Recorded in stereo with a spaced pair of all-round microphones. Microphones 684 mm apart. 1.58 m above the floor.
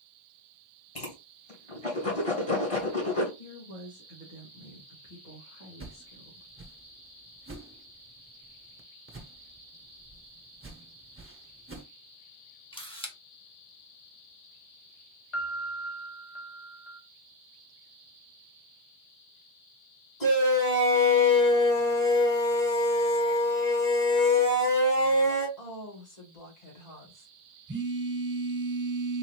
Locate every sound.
0.9 s a whoosh: 50° left (ahead or behind), 2 m
3.4 s a woman speaking: 80° left, 1.7 m
5.8 s a whoosh: 20° right (ahead or behind), 0.9 m
12.7 s a camera shutter: 10° left (ahead or behind), 1.1 m
15.3 s a piano: 45° left (ahead or behind), 0.8 m
20.2 s a shout: 85° left, 2.5 m
25.6 s a woman speaking: 85° left, 1.8 m
27.7 s a phone buzzing: 15° right (ahead or behind), 1.1 m